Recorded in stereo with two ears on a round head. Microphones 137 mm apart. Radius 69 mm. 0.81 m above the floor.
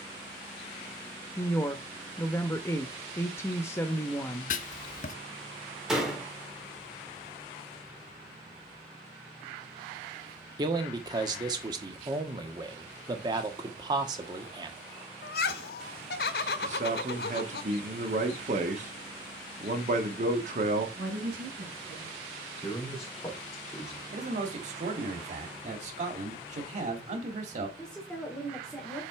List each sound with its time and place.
1.4 s a woman speaking: 15° left (ahead or behind), 0.7 m
4.5 s writing: 55° left (ahead or behind), 0.8 m
5.9 s a door slam: 5° right (ahead or behind), 1.7 m
10.6 s a man speaking: 25° right (ahead or behind), 1.2 m
15.2 s laughter: 70° left (ahead or behind), 1.2 m
16.6 s a man speaking: 50° right (ahead or behind), 1.7 m
21.0 s a woman speaking: 65° right (ahead or behind), 4 m
22.6 s a man speaking: 15° left (ahead or behind), 2.5 m
24.1 s a man speaking: 50° right (ahead or behind), 2.5 m
27.8 s a woman speaking: 5° left (ahead or behind), 2.5 m